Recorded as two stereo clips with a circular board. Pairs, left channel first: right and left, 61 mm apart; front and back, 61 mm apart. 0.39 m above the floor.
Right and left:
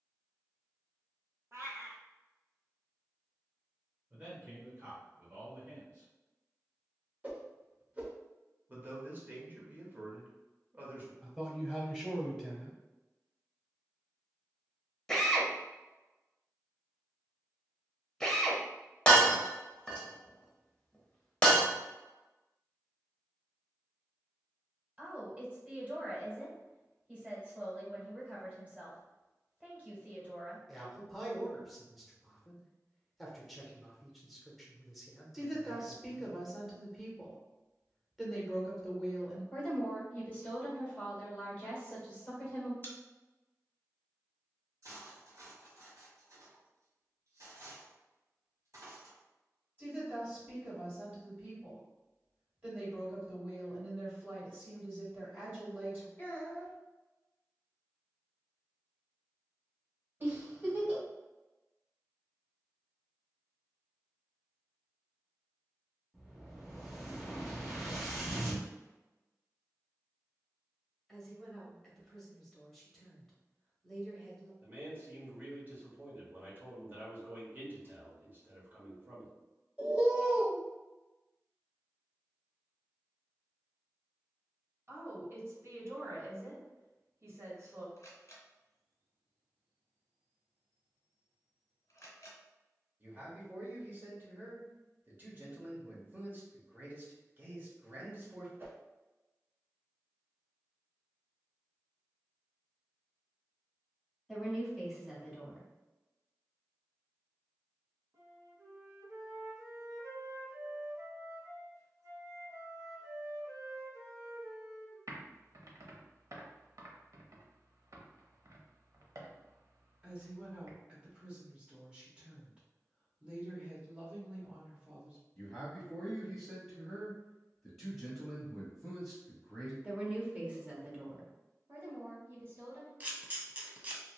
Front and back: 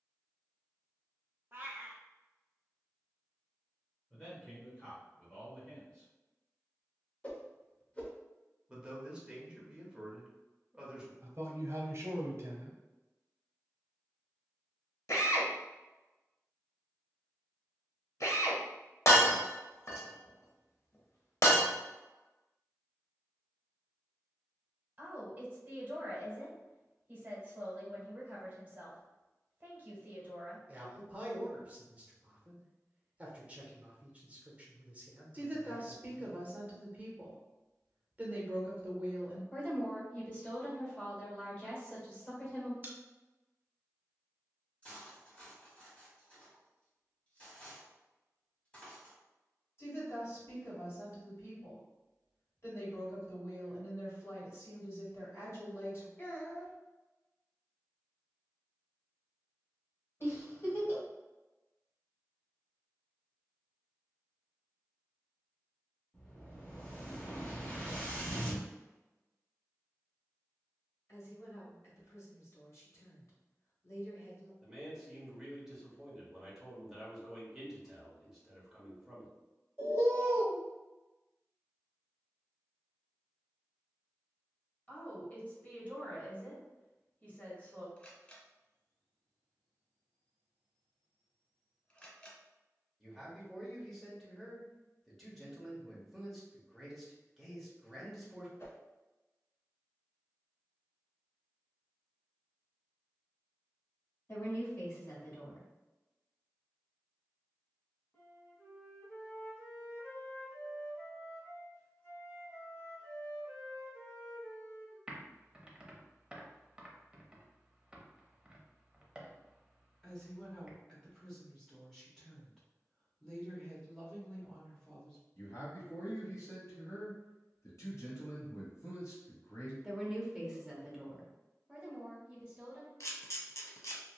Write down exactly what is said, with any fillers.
But then came the cock with all the hens. But though this danger be averted, others I thought you had ashore, Lieutenant. Oh, it's Theodora, is it? He said slowly when he recovered himself. Thank you, Theodora. Apple pie order, said Mister Moffat, after checking off each instruction with his hand. See that thou speak of us unto the people. Then they broke up the whale, and furthermore, he bestowed on her father largesse such as succored him. Ab- See that thou speak of us unto the people. Then they broke up the whale, and in their flight it seemed as if their agile legs. As he went out at the prisoner's door, she turned, laid her head. The man seemed really disappointed when I told him that I was going into town instead of coming from it. Oh, it's Theodora, is it? He said slowly. You have before you, he said to her, the two gentlemen who influenced the greatest, gayest, grandest portion. There were new faces at the door. As he went out at the prisoner's door, she turned, laid her head lovingly on her father's. You have before you, he said to her, the two gentlemen who influenced the great. There were new faces at the door. Furthermore, he bestowed on.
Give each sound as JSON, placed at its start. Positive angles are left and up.
{"t": 1.5, "sound": "a cat meowing", "azimuth_deg": 125, "distance_m": 0.9}
{"t": 4.1, "sound": "a man speaking", "azimuth_deg": 60, "distance_m": 1.2}
{"t": 7.2, "sound": "a whoosh", "azimuth_deg": 50, "distance_m": 0.7}
{"t": 8.7, "sound": "a man speaking", "azimuth_deg": 115, "distance_m": 0.9}
{"t": 11.2, "sound": "a man speaking", "azimuth_deg": 155, "distance_m": 1.3}
{"t": 15.1, "sound": "a drill", "azimuth_deg": -10, "distance_m": 0.7}
{"t": 19.1, "sound": "breaking glass", "azimuth_deg": -20, "distance_m": 0.8}
{"t": 25.0, "sound": "a woman speaking", "azimuth_deg": 140, "distance_m": 1.6}
{"t": 30.7, "sound": "a man speaking", "azimuth_deg": 180, "distance_m": 0.8}
{"t": 35.3, "sound": "a woman speaking", "azimuth_deg": 170, "distance_m": 0.9}
{"t": 39.5, "sound": "a woman speaking", "azimuth_deg": -45, "distance_m": 1.4}
{"t": 42.8, "sound": "a pop", "azimuth_deg": -135, "distance_m": 0.6}
{"t": 44.8, "sound": "cutlery clinking", "azimuth_deg": 70, "distance_m": 1.5}
{"t": 49.8, "sound": "a woman speaking", "azimuth_deg": 25, "distance_m": 1.9}
{"t": 56.2, "sound": "a child speaking", "azimuth_deg": -45, "distance_m": 0.8}
{"t": 60.2, "sound": "a giggle", "azimuth_deg": 35, "distance_m": 1.8}
{"t": 66.1, "sound": "an explosion", "azimuth_deg": 0, "distance_m": 1.0}
{"t": 71.1, "sound": "a woman speaking", "azimuth_deg": -10, "distance_m": 1.4}
{"t": 74.6, "sound": "a man speaking", "azimuth_deg": 100, "distance_m": 1.1}
{"t": 79.8, "sound": "a bird", "azimuth_deg": 155, "distance_m": 1.1}
{"t": 84.9, "sound": "a woman speaking", "azimuth_deg": 60, "distance_m": 1.6}
{"t": 88.0, "sound": "a camera shutter", "azimuth_deg": -65, "distance_m": 1.3}
{"t": 93.0, "sound": "a man speaking", "azimuth_deg": 95, "distance_m": 1.1}
{"t": 98.6, "sound": "a whoosh", "azimuth_deg": 40, "distance_m": 1.0}
{"t": 104.3, "sound": "a woman speaking", "azimuth_deg": 0, "distance_m": 2.0}
{"t": 108.1, "sound": "a flute", "azimuth_deg": 60, "distance_m": 1.1}
{"t": 115.1, "sound": "typing on a keyboard", "azimuth_deg": 110, "distance_m": 0.6}
{"t": 120.0, "sound": "a woman speaking", "azimuth_deg": 65, "distance_m": 1.2}
{"t": 125.3, "sound": "a man speaking", "azimuth_deg": 5, "distance_m": 1.9}
{"t": 129.8, "sound": "a woman speaking", "azimuth_deg": 110, "distance_m": 0.8}
{"t": 131.7, "sound": "a woman speaking", "azimuth_deg": 115, "distance_m": 1.2}
{"t": 133.0, "sound": "a camera shutter", "azimuth_deg": 30, "distance_m": 0.6}